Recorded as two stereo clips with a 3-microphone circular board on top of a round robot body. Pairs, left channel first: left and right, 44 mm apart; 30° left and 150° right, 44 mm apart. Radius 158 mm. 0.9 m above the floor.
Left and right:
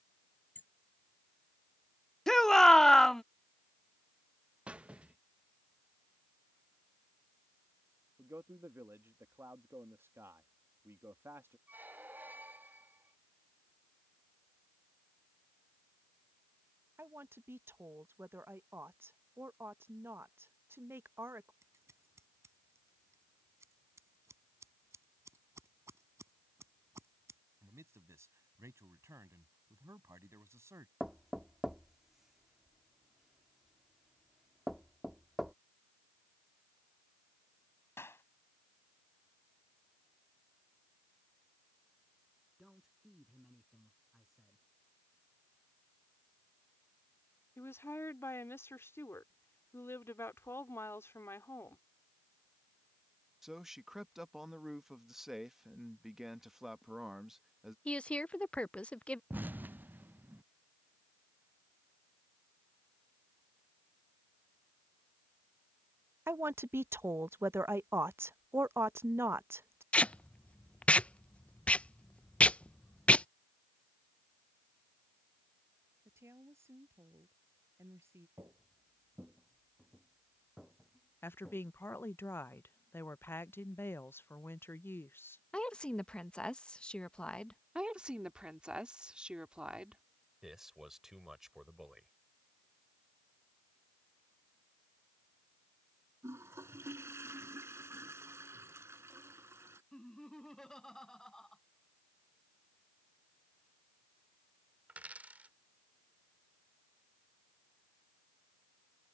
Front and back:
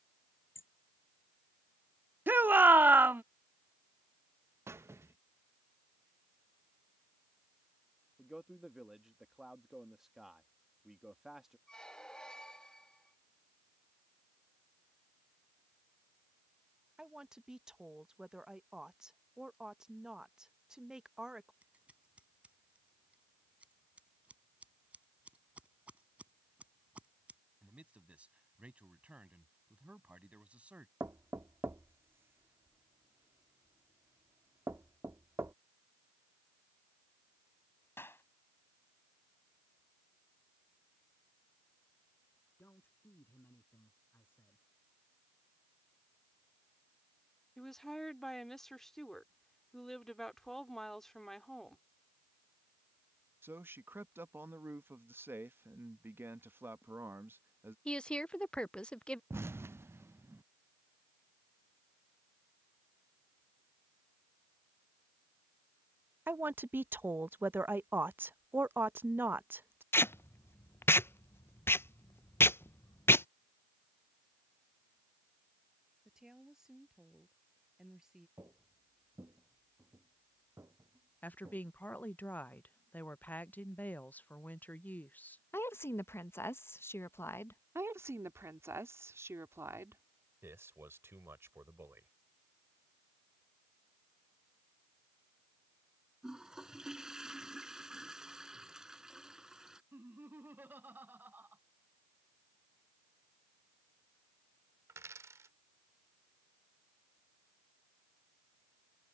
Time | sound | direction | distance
0.6 | hammering | 35° left | ?
2.3 | a shout | 170° left | ?
4.7 | a squeak | 150° right | ?
8.2 | a man speaking | 70° right | ?
11.7 | a squeak | 40° right | ?
17.0 | a woman speaking | 75° right | ?
21.6 | scissors | 90° right | ?
27.6 | a man speaking | 90° right | ?
31.0 | knocking | 170° right | ?
38.0 | a clap | 60° left | ?
42.6 | a man speaking | 5° right | ?
47.6 | a woman speaking | 115° left | ?
53.4 | a man speaking | 170° right | ?
57.9 | a woman speaking | 70° left | ?
59.3 | an explosion | 135° right | ?
66.3 | a woman speaking | 115° right | ?
69.9 | tape being pulled | 30° left | ?
76.0 | a woman speaking | 70° right | ?
78.4 | footsteps | 120° right | ?
81.2 | a woman speaking | 75° left | ?
85.5 | a woman speaking | 25° left | ?
87.8 | a woman speaking | 160° right | ?
90.4 | a man speaking | 170° right | ?
96.2 | a toilet flushing | 70° right | ?
99.9 | laughter | 170° left | ?
104.9 | a dropped coin | 145° right | ?